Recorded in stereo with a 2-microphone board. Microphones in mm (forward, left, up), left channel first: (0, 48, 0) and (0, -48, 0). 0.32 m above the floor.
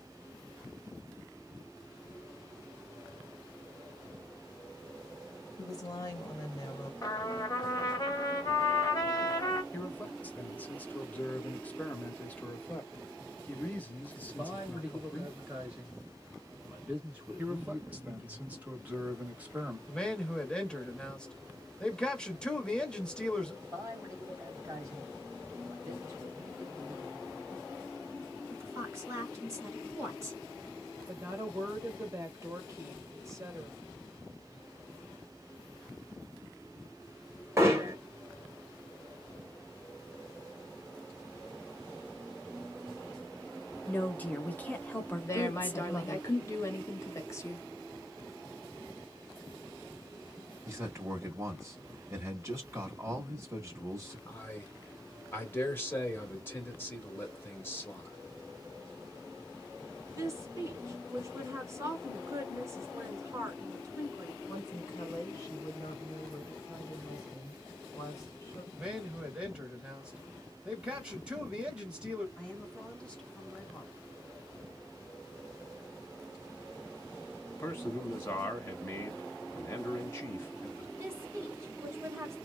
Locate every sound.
5.6 s a woman speaking: 40° left (ahead or behind), 1.1 m
7.0 s a trumpet: 35° left (ahead or behind), 1.3 m
9.7 s a man speaking: 15° left (ahead or behind), 0.9 m
14.3 s a man speaking: 15° right (ahead or behind), 1.1 m
17.4 s a man speaking: 15° right (ahead or behind), 1.1 m
19.9 s a man speaking: 10° left (ahead or behind), 0.9 m
23.6 s a man speaking: 35° right (ahead or behind), 1.7 m
28.5 s a woman speaking: 25° right (ahead or behind), 2 m
31.1 s a woman speaking: 30° right (ahead or behind), 1.1 m
37.6 s hammering: 30° right (ahead or behind), 0.9 m
43.9 s a woman speaking: 20° left (ahead or behind), 0.8 m
45.2 s a woman speaking: 30° left (ahead or behind), 1.1 m
50.6 s a man speaking: 30° right (ahead or behind), 1.2 m
54.3 s a man speaking: 20° left (ahead or behind), 1.2 m
60.1 s a woman speaking: 30° right (ahead or behind), 1.6 m
64.5 s a woman speaking: 35° left (ahead or behind), 1.7 m
68.7 s a man speaking: 10° right (ahead or behind), 1.3 m
72.4 s a woman speaking: 10° left (ahead or behind), 1.6 m
77.5 s a man speaking: 25° left (ahead or behind), 1.8 m
81.0 s a woman speaking: 30° right (ahead or behind), 1.2 m